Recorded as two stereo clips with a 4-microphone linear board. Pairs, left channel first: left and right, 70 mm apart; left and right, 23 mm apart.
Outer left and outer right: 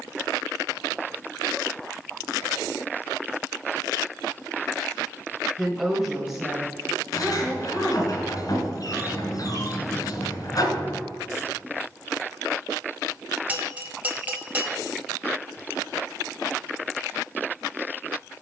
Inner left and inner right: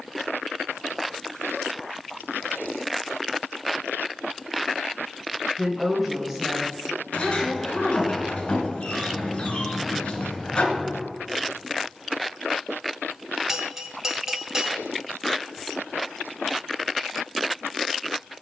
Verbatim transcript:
Then Ojo said, "Puzzle, come."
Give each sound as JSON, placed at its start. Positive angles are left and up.
{"t": 5.6, "sound": "a woman speaking", "side_deg": -5, "distance_m": 1.1}
{"t": 7.1, "sound": "a sliding door", "side_deg": 55, "distance_m": 1.5}
{"t": 13.5, "sound": "a bell", "side_deg": -20, "distance_m": 1.0}